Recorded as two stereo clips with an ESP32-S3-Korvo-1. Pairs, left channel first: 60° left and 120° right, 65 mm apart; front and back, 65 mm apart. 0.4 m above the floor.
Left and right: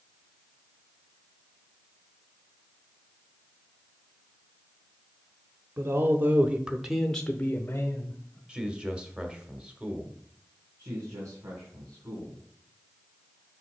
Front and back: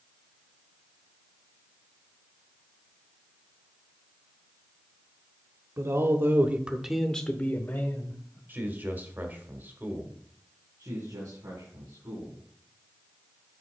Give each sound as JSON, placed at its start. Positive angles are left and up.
{"t": 5.8, "sound": "a man speaking", "azimuth_deg": -155, "distance_m": 1.2}
{"t": 8.5, "sound": "a man speaking", "azimuth_deg": 180, "distance_m": 1.3}
{"t": 10.8, "sound": "a man speaking", "azimuth_deg": -155, "distance_m": 3.0}